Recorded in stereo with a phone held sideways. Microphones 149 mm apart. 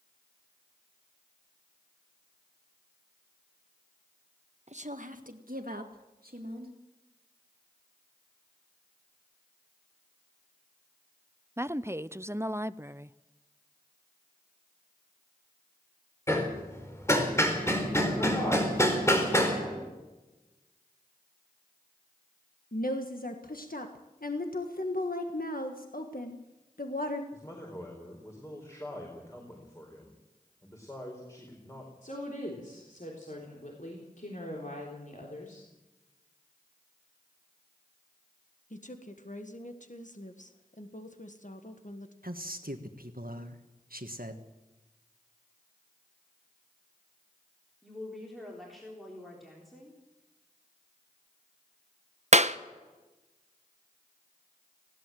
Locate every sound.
4.7 s a woman speaking: 45° right (ahead or behind), 1.2 m; by 6.7 s 80° right, 2.5 m
11.6 s a woman speaking: 20° right (ahead or behind), 0.6 m
16.3 s hammering: 20° left (ahead or behind), 4 m
22.7 s a woman speaking: 75° left (ahead or behind), 1.6 m
27.3 s a man speaking: 20° left (ahead or behind), 4.5 m
32.0 s a woman speaking: 60° left (ahead or behind), 3.5 m
38.7 s a woman speaking: 55° left (ahead or behind), 1.6 m
42.2 s a man speaking: 75° right (ahead or behind), 1.5 m
47.8 s a woman speaking: centre (ahead or behind), 4 m
52.3 s a clap: 50° right (ahead or behind), 0.7 m